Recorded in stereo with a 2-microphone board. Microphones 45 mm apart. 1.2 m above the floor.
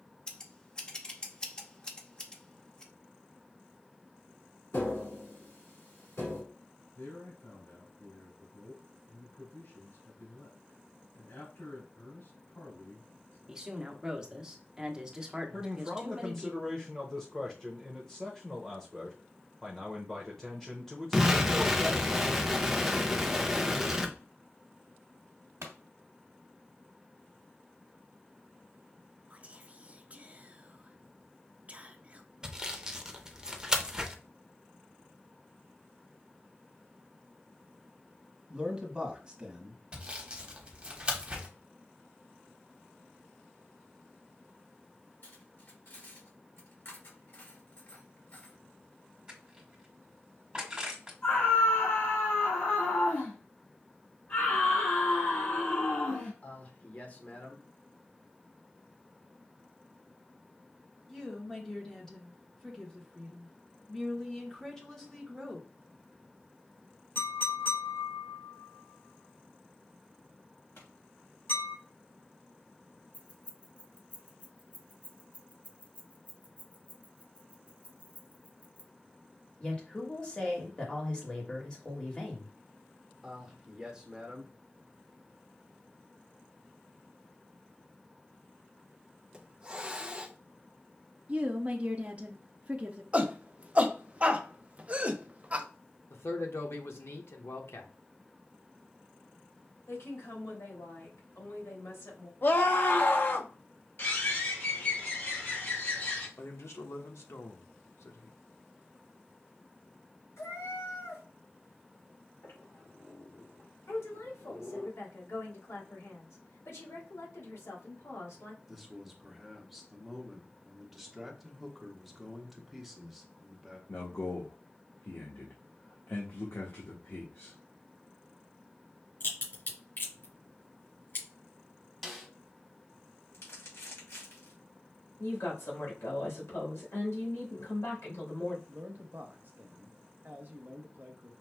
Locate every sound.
0.3 s scissors: 20° left (ahead or behind), 0.8 m
4.7 s tapping: 75° left (ahead or behind), 3 m
7.0 s a man speaking: 50° left (ahead or behind), 2.5 m
13.5 s a woman speaking: 15° right (ahead or behind), 1.1 m
15.5 s a man speaking: 10° left (ahead or behind), 0.8 m
21.1 s an explosion: 10° right (ahead or behind), 0.8 m
25.6 s a pop: 80° right, 1.3 m
29.3 s whispering: 30° right (ahead or behind), 0.5 m
32.4 s sawing: 15° right (ahead or behind), 0.7 m
38.5 s a man speaking: 15° right (ahead or behind), 1.9 m
39.9 s sawing: 25° right (ahead or behind), 1.1 m
45.2 s cutlery clinking: 50° left (ahead or behind), 1.6 m
49.3 s crushing: 15° right (ahead or behind), 1.8 m
51.2 s a scream: 55° left (ahead or behind), 1.4 m
56.4 s a man speaking: 35° left (ahead or behind), 1.3 m
61.1 s a woman speaking: 10° left (ahead or behind), 1.2 m
67.2 s a clink: 65° left (ahead or behind), 2.5 m
70.8 s a pop: 65° left (ahead or behind), 2.5 m
73.1 s keys jangling: 25° right (ahead or behind), 0.7 m
79.6 s a woman speaking: 20° left (ahead or behind), 1.7 m
83.2 s a man speaking: 5° right (ahead or behind), 0.8 m
89.3 s a hiss: 20° right (ahead or behind), 0.6 m
91.3 s a woman speaking: 25° right (ahead or behind), 0.6 m
93.1 s a shout: 30° right (ahead or behind), 0.8 m
96.1 s a man speaking: 70° left (ahead or behind), 1.1 m
99.9 s a woman speaking: 80° left, 2.5 m
102.4 s a scream: 45° left (ahead or behind), 0.9 m
104.0 s a bird: 45° left (ahead or behind), 1.6 m
106.4 s a man speaking: 70° left (ahead or behind), 1.0 m
110.4 s a cat meowing: 80° left, 2.5 m
112.4 s a squeak: 75° left (ahead or behind), 2.5 m
113.9 s a woman speaking: 80° left, 1.7 m
118.7 s a man speaking: centre (ahead or behind), 1.2 m
123.9 s a man speaking: 70° left (ahead or behind), 1.1 m
129.2 s a crack: 45° left (ahead or behind), 3 m
132.0 s a snare drum: centre (ahead or behind), 1.3 m
133.3 s crumpling: 75° left (ahead or behind), 2.5 m
135.2 s a woman speaking: 85° left, 3 m
138.7 s a man speaking: 40° right (ahead or behind), 0.7 m